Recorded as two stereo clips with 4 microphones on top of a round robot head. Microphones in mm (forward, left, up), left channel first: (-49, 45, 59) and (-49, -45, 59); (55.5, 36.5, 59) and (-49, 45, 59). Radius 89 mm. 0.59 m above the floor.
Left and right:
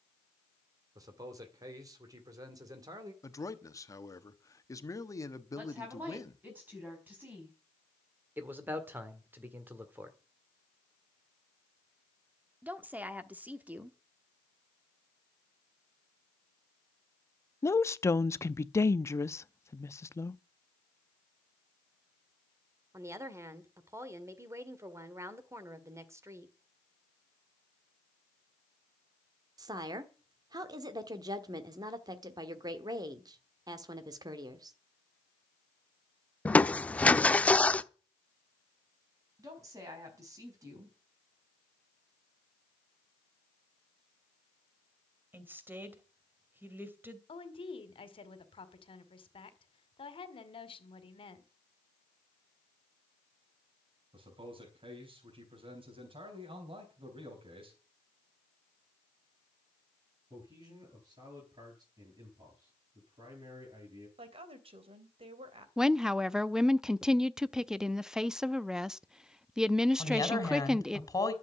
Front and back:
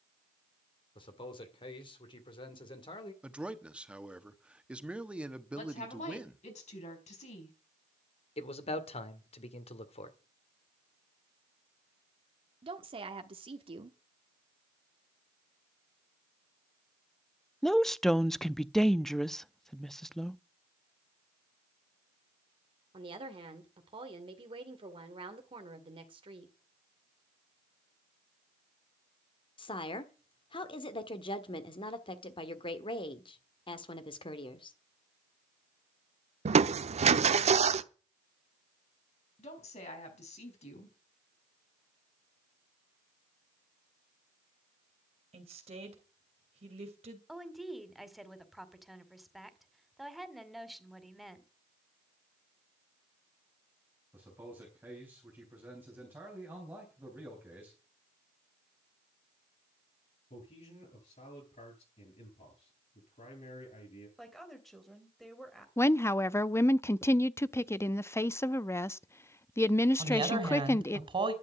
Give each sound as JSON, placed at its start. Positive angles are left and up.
{"t": 0.9, "sound": "a man speaking", "azimuth_deg": -40, "distance_m": 2.5}
{"t": 3.2, "sound": "a man speaking", "azimuth_deg": 100, "distance_m": 1.3}
{"t": 5.6, "sound": "a woman speaking", "azimuth_deg": -15, "distance_m": 5.0}
{"t": 8.4, "sound": "a man speaking", "azimuth_deg": -20, "distance_m": 1.7}
{"t": 12.6, "sound": "a woman speaking", "azimuth_deg": -160, "distance_m": 1.2}
{"t": 17.6, "sound": "a woman speaking", "azimuth_deg": 80, "distance_m": 0.6}
{"t": 22.9, "sound": "a woman speaking", "azimuth_deg": -145, "distance_m": 2.0}
{"t": 29.6, "sound": "a woman speaking", "azimuth_deg": -45, "distance_m": 1.4}
{"t": 36.5, "sound": "crushing", "azimuth_deg": 165, "distance_m": 0.7}
{"t": 39.4, "sound": "a woman speaking", "azimuth_deg": -30, "distance_m": 4.5}
{"t": 45.3, "sound": "a woman speaking", "azimuth_deg": -155, "distance_m": 3.0}
{"t": 47.3, "sound": "a woman speaking", "azimuth_deg": 85, "distance_m": 2.0}
{"t": 54.1, "sound": "a man speaking", "azimuth_deg": -110, "distance_m": 4.5}
{"t": 60.3, "sound": "a man speaking", "azimuth_deg": -40, "distance_m": 9.5}
{"t": 64.2, "sound": "a woman speaking", "azimuth_deg": -90, "distance_m": 3.0}
{"t": 65.8, "sound": "a woman speaking", "azimuth_deg": -15, "distance_m": 0.6}
{"t": 70.0, "sound": "a woman speaking", "azimuth_deg": 140, "distance_m": 3.0}